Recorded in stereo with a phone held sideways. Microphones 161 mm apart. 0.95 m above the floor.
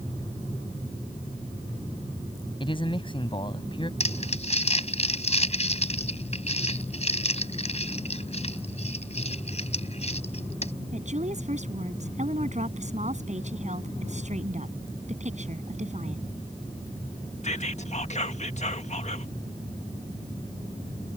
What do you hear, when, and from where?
2.6 s a man speaking: 35° left (ahead or behind)
4.0 s crumpling: 45° left (ahead or behind)
10.9 s a woman speaking: 50° right (ahead or behind)
17.4 s whispering: 50° left (ahead or behind)